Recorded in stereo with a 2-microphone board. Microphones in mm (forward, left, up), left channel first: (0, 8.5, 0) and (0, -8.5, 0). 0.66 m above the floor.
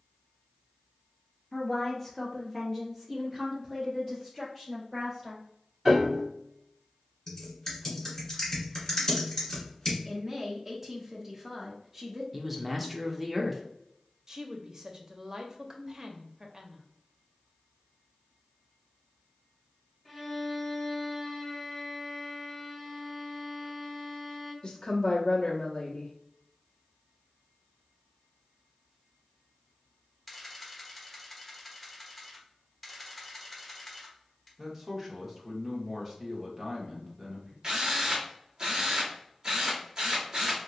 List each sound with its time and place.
1.5 s a woman speaking: 20° left (ahead or behind), 1.1 m; by 5.4 s 15° right (ahead or behind), 3 m
5.8 s a piano: 15° right (ahead or behind), 1.8 m
7.3 s typing on a keyboard: 20° left (ahead or behind), 1.7 m
10.1 s a woman speaking: 15° right (ahead or behind), 0.8 m
12.3 s a man speaking: centre (ahead or behind), 0.5 m
14.3 s a woman speaking: 30° right (ahead or behind), 0.7 m
20.1 s a violin: 5° right (ahead or behind), 2.0 m
24.6 s a woman speaking: 40° left (ahead or behind), 0.7 m
30.3 s a camera shutter: centre (ahead or behind), 1.1 m
34.6 s a man speaking: 15° right (ahead or behind), 1.2 m
37.6 s a drill: 35° right (ahead or behind), 1.6 m